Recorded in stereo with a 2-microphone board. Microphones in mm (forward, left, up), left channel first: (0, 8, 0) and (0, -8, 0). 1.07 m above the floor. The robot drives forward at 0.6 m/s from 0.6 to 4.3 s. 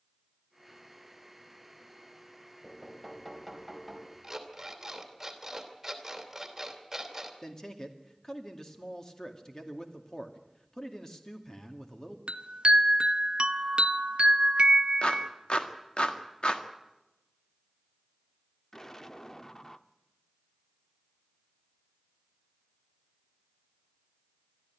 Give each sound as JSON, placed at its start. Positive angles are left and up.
{"t": 2.6, "sound": "knocking", "side_deg": 15, "distance_m": 3.5}
{"t": 4.2, "sound": "an alarm clock", "side_deg": -20, "distance_m": 2.5}
{"t": 7.4, "sound": "a man speaking", "side_deg": 35, "distance_m": 2.0}
{"t": 12.3, "sound": "a chime", "side_deg": -85, "distance_m": 0.7}
{"t": 15.0, "sound": "a clap", "side_deg": 85, "distance_m": 1.7}
{"t": 18.7, "sound": "an explosion", "side_deg": 35, "distance_m": 0.7}